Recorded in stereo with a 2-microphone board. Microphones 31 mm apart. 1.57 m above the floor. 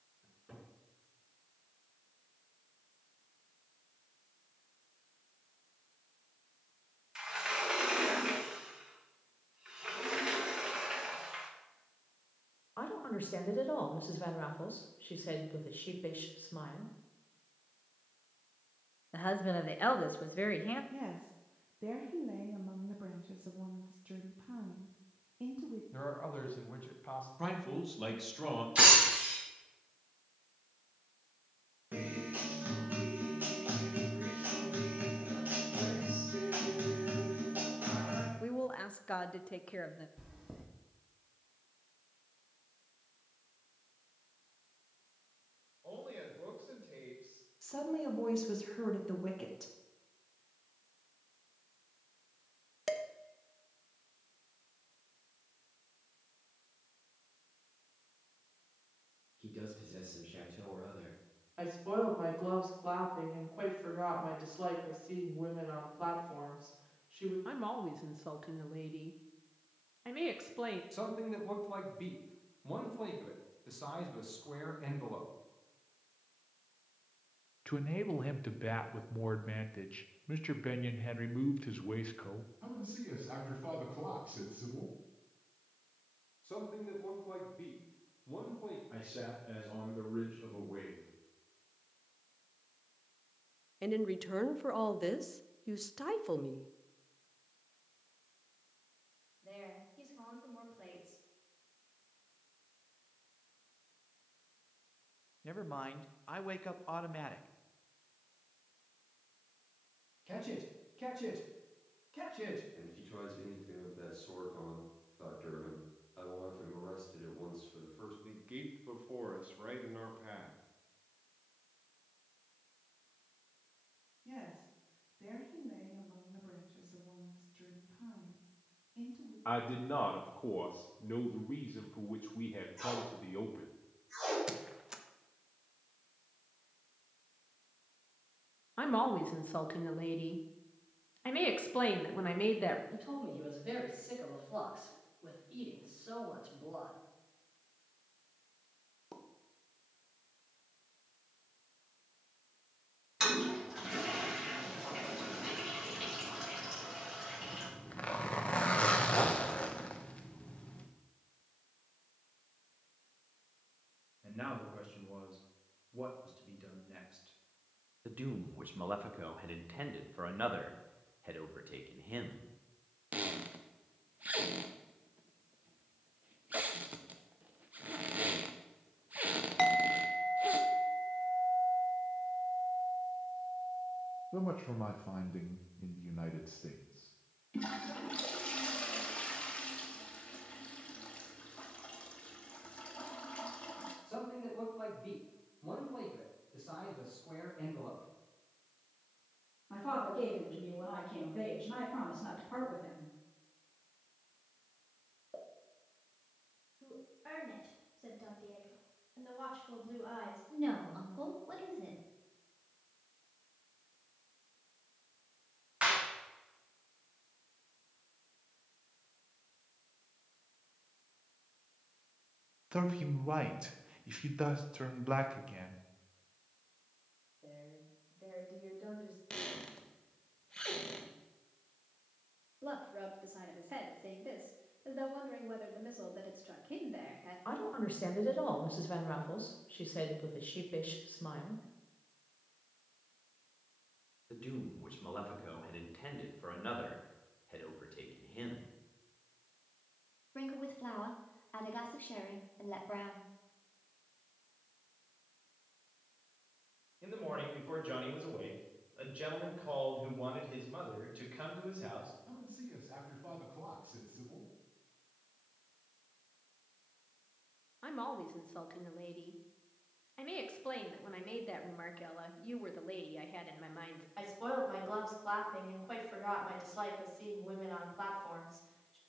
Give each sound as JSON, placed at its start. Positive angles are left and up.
{"t": 0.2, "sound": "a cupboard door", "side_deg": -25, "distance_m": 6.0}
{"t": 7.2, "sound": "a sliding door", "side_deg": -20, "distance_m": 1.5}
{"t": 12.8, "sound": "a woman speaking", "side_deg": 85, "distance_m": 1.4}
{"t": 19.1, "sound": "a woman speaking", "side_deg": 75, "distance_m": 0.8}
{"t": 20.9, "sound": "a woman speaking", "side_deg": -50, "distance_m": 1.0}
{"t": 25.9, "sound": "a man speaking", "side_deg": 60, "distance_m": 1.5}
{"t": 27.4, "sound": "a man speaking", "side_deg": -5, "distance_m": 1.9}
{"t": 28.8, "sound": "breaking glass", "side_deg": -40, "distance_m": 5.5}
{"t": 31.9, "sound": "a guitar", "side_deg": -75, "distance_m": 2.0}
{"t": 38.4, "sound": "a woman speaking", "side_deg": 45, "distance_m": 0.6}
{"t": 40.2, "sound": "chewing", "side_deg": -15, "distance_m": 1.8}
{"t": 45.8, "sound": "a woman speaking", "side_deg": -80, "distance_m": 3.0}
{"t": 47.6, "sound": "a woman speaking", "side_deg": 5, "distance_m": 1.6}
{"t": 52.9, "sound": "dishes clattering", "side_deg": -5, "distance_m": 0.9}
{"t": 59.4, "sound": "a man speaking", "side_deg": -65, "distance_m": 1.9}
{"t": 61.6, "sound": "a woman speaking", "side_deg": -35, "distance_m": 4.0}
{"t": 67.5, "sound": "a woman speaking", "side_deg": -15, "distance_m": 0.7}
{"t": 70.9, "sound": "a man speaking", "side_deg": 5, "distance_m": 2.0}
{"t": 77.7, "sound": "a man speaking", "side_deg": 40, "distance_m": 0.8}
{"t": 82.6, "sound": "a man speaking", "side_deg": -55, "distance_m": 4.5}
{"t": 86.4, "sound": "a man speaking", "side_deg": 55, "distance_m": 1.7}
{"t": 88.9, "sound": "a man speaking", "side_deg": -25, "distance_m": 2.0}
{"t": 93.8, "sound": "a woman speaking", "side_deg": 5, "distance_m": 0.5}
{"t": 99.4, "sound": "a woman speaking", "side_deg": -15, "distance_m": 5.0}
{"t": 105.4, "sound": "a man speaking", "side_deg": 40, "distance_m": 0.7}
{"t": 110.3, "sound": "a man speaking", "side_deg": -15, "distance_m": 3.5}
{"t": 112.8, "sound": "a man speaking", "side_deg": 20, "distance_m": 4.0}
{"t": 118.2, "sound": "a man speaking", "side_deg": -50, "distance_m": 1.6}
{"t": 124.2, "sound": "a woman speaking", "side_deg": -20, "distance_m": 5.0}
{"t": 129.4, "sound": "a man speaking", "side_deg": 75, "distance_m": 0.9}
{"t": 132.8, "sound": "tape being pulled", "side_deg": -10, "distance_m": 5.5}
{"t": 134.5, "sound": "a squeak", "side_deg": -20, "distance_m": 0.9}
{"t": 138.8, "sound": "a woman speaking", "side_deg": 55, "distance_m": 1.2}
{"t": 142.9, "sound": "a man speaking", "side_deg": -40, "distance_m": 5.0}
{"t": 149.1, "sound": "a pop", "side_deg": 10, "distance_m": 1.4}
{"t": 153.2, "sound": "a toilet flushing", "side_deg": -20, "distance_m": 3.5}
{"t": 157.4, "sound": "a zipper", "side_deg": 45, "distance_m": 1.1}
{"t": 164.2, "sound": "a man speaking", "side_deg": -25, "distance_m": 2.5}
{"t": 168.1, "sound": "a man speaking", "side_deg": -70, "distance_m": 1.1}
{"t": 173.1, "sound": "a squeak", "side_deg": -55, "distance_m": 0.8}
{"t": 179.6, "sound": "a clink", "side_deg": 15, "distance_m": 0.5}
{"t": 184.3, "sound": "a man speaking", "side_deg": 35, "distance_m": 0.8}
{"t": 187.5, "sound": "a toilet flushing", "side_deg": 40, "distance_m": 1.3}
{"t": 194.1, "sound": "a man speaking", "side_deg": 15, "distance_m": 5.5}
{"t": 199.7, "sound": "a woman speaking", "side_deg": 30, "distance_m": 4.0}
{"t": 205.3, "sound": "a pop", "side_deg": 5, "distance_m": 2.0}
{"t": 206.8, "sound": "a woman speaking", "side_deg": -10, "distance_m": 2.5}
{"t": 210.5, "sound": "a woman speaking", "side_deg": -30, "distance_m": 3.0}
{"t": 215.8, "sound": "a clap", "side_deg": -45, "distance_m": 3.0}
{"t": 222.7, "sound": "a man speaking", "side_deg": -30, "distance_m": 1.1}
{"t": 227.4, "sound": "a woman speaking", "side_deg": -45, "distance_m": 4.0}
{"t": 229.3, "sound": "a squeak", "side_deg": 25, "distance_m": 1.4}
{"t": 232.6, "sound": "a woman speaking", "side_deg": -80, "distance_m": 2.5}
{"t": 237.4, "sound": "a woman speaking", "side_deg": 60, "distance_m": 1.8}
{"t": 244.3, "sound": "a man speaking", "side_deg": 45, "distance_m": 2.0}
{"t": 250.3, "sound": "a woman speaking", "side_deg": 70, "distance_m": 1.3}
{"t": 257.0, "sound": "a man speaking", "side_deg": -45, "distance_m": 3.0}
{"t": 262.3, "sound": "a man speaking", "side_deg": -70, "distance_m": 3.5}
{"t": 267.8, "sound": "a woman speaking", "side_deg": 35, "distance_m": 1.3}
{"t": 274.2, "sound": "a woman speaking", "side_deg": -5, "distance_m": 5.0}